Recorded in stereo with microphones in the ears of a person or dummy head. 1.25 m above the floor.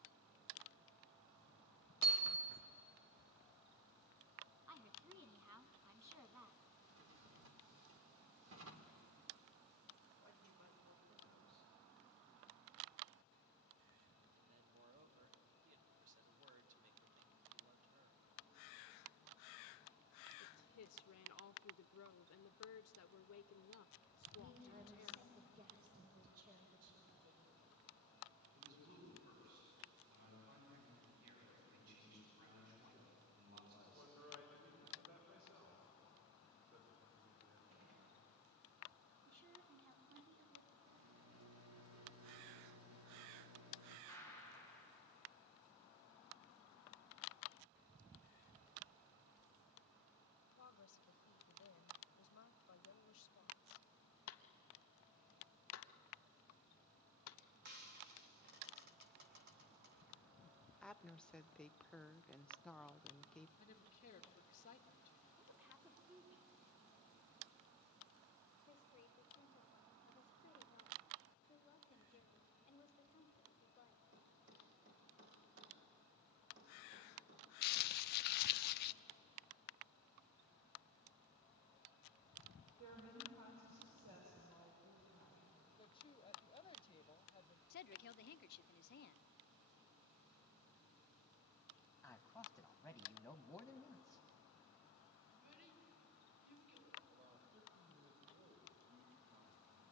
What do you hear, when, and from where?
2.0 s hammering: 70° right (ahead or behind), 1.3 m
4.7 s a woman speaking: 25° right (ahead or behind), 1.5 m
6.8 s a drawer: 60° right (ahead or behind), 2.5 m
10.2 s a man speaking: 70° right (ahead or behind), 5 m
14.3 s a man speaking: 35° right (ahead or behind), 2.5 m
20.4 s a woman speaking: 70° left (ahead or behind), 0.6 m
24.4 s a woman speaking: 40° right (ahead or behind), 4.5 m
28.5 s a man speaking: 40° right (ahead or behind), 9.5 m
33.7 s a man speaking: 70° right (ahead or behind), 6 m
37.7 s a gunshot: 65° right (ahead or behind), 9 m
39.2 s a woman speaking: 60° right (ahead or behind), 2 m
40.9 s a microwave: 65° right (ahead or behind), 1.6 m
44.1 s a gunshot: 85° right, 6 m
50.5 s a woman speaking: 75° left (ahead or behind), 1.0 m
54.3 s a clap: 85° left, 0.9 m
57.6 s frying: 50° right (ahead or behind), 1.0 m
60.8 s a woman speaking: 5° right (ahead or behind), 0.6 m
63.6 s a woman speaking: 45° left (ahead or behind), 1.4 m
65.4 s a woman speaking: centre (ahead or behind), 2.5 m
68.7 s a woman speaking: 40° left (ahead or behind), 1.7 m
74.1 s a thud: 55° right (ahead or behind), 8 m
77.6 s crumpling: 60° left (ahead or behind), 0.6 m
82.8 s a woman speaking: 85° right, 5 m
85.8 s a woman speaking: 20° left (ahead or behind), 0.7 m
87.7 s a woman speaking: 60° left (ahead or behind), 0.7 m
92.0 s a man speaking: 10° right (ahead or behind), 0.9 m
95.3 s a child speaking: 65° right (ahead or behind), 4.5 m
97.1 s a man speaking: 50° right (ahead or behind), 2.5 m